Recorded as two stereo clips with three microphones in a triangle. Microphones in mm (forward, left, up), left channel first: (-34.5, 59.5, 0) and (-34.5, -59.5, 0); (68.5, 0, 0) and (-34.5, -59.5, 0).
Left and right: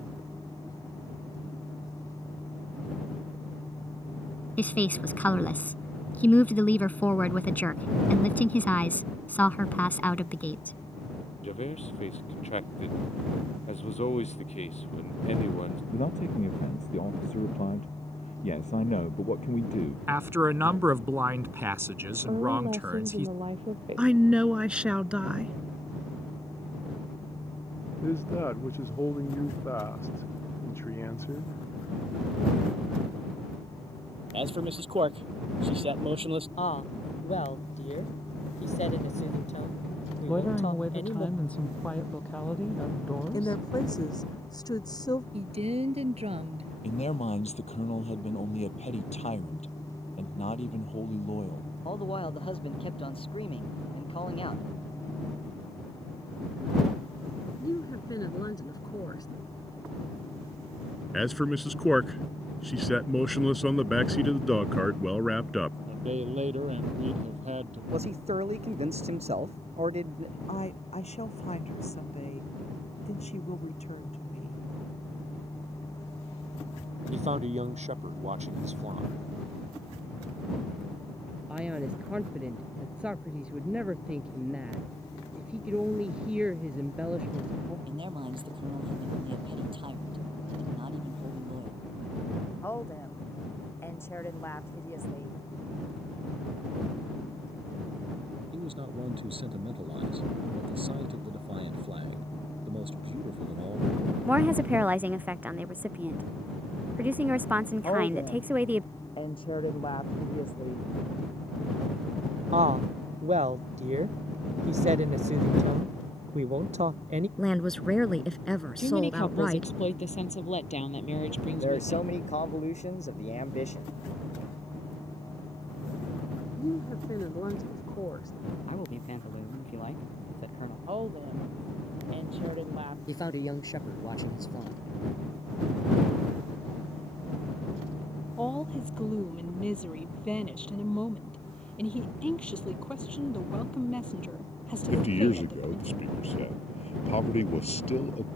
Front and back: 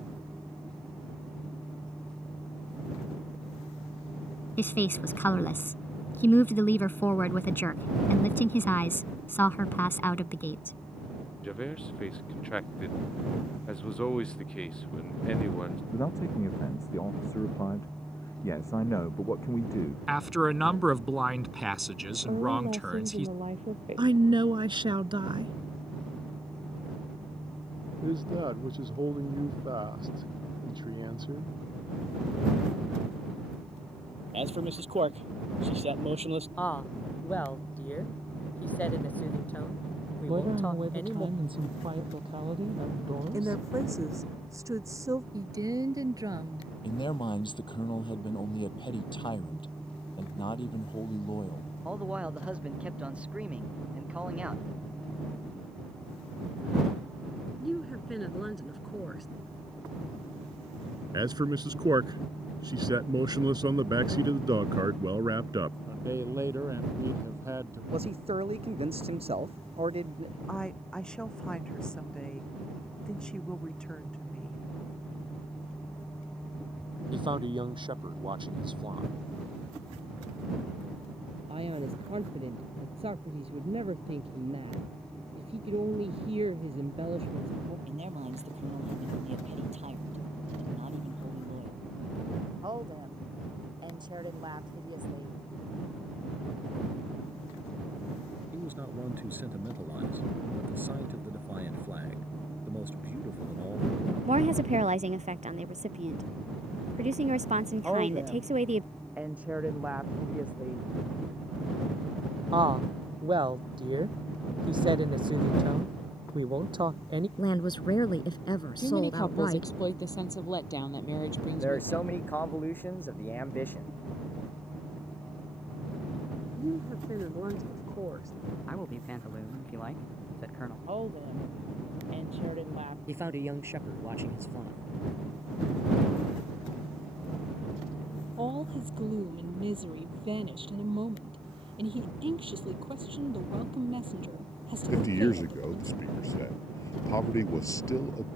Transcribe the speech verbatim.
His face was colorless. He moved the lever forward with a jerk, and lifting his eyes, saw her pass out of the gate. Javert's face contracted, as was always the case when anyone... Without taking offense, the officer replied, "Yes, I know, but what can we do?" After a number of blind passages and wrong turns, he... I know I shall die. "It is that which is holding you fast," Entry answered. As for Missus Quark, she sat motionless. "Ah, well, dear," he said in a soothing tone. "We won't talk anytime in some quiet locality outdoors." In their places stood Sylvie. He dinned and drummed. In their minds, the Colonel had been only a petty tyrant, and not even wholly loyal. All the while, the husband kept on screaming and calling out. "You have been in London, of course." As for Missus Quark, she sat motionless on the backseat of the dog cart, well wrapped up. A day later, and we'd have had to... Was he thoroughly convinced himself, or did... I, I shall find her someday. Then she will return to me. He found a young shepherd watching his flock. Ion is confident that Socrates would never think him mad. If he could only hear his embellishments. In their minds, the Colonel had been only a petty tyrant, and not even wholly loyal. "Hold him." And Sheridan laughed hideously. He was not one to sentimentalize, but the sight of the defiant flag, the most beautiful of all. More has a paralyzing effect on the recipient, producing a response in kind that takes away the... And Sheridan laughed hideously. "Ah, well, dear," he said in a soothing tone. "We won't talk any..." Land was rarely, if ever, Too sold many couples outright. Exploit the sense of letdown that marriage brings. There are so many convolutions of the ambition. "You have been in London, of course." "I will be pantaloon, if you like," said Colonel. "Hold him." And Sheridan laughed. He found a young shepherd watching his flock. All his gloom and misery vanished in a moment, and he anxiously questioned the welcome messenger as to Fifty years ago, the speaker said, poverty was still a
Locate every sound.
4.6 s a woman speaking: 50° left
11.4 s a man speaking: 110° left
15.9 s a man speaking: 95° left
20.1 s a man speaking: 65° right
22.3 s a woman speaking: 125° right
24.0 s a woman speaking: 170° right
28.0 s a man speaking: 160° left
34.3 s a man speaking: 125° right
36.6 s a woman speaking: 105° left
40.3 s a woman speaking: 170° left
43.3 s a woman speaking: 145° left
45.3 s a woman speaking: 95° right
46.8 s a man speaking: 75° left
51.9 s a man speaking: 130° left
57.6 s a woman speaking: 120° left
61.1 s a man speaking: straight behind
65.9 s a man speaking: 85° right
67.9 s a man speaking: 115° right
70.5 s a woman speaking: 115° left
77.1 s a man speaking: 105° right
81.5 s a man speaking: 170° right
87.9 s a man speaking: 135° right
92.6 s a woman speaking: 160° left
98.5 s a man speaking: 80° right
104.3 s a woman speaking: 165° right
107.8 s a woman speaking: 130° left
112.5 s a woman speaking: 100° right
117.4 s a woman speaking: 5° left
118.8 s a woman speaking: 90° left
121.6 s a man speaking: 105° left
126.6 s a woman speaking: 150° left
128.7 s a man speaking: 110° left
130.9 s a woman speaking: 125° right
133.1 s a man speaking: 145° left
138.4 s a woman speaking: 170° left
144.9 s a man speaking: 90° left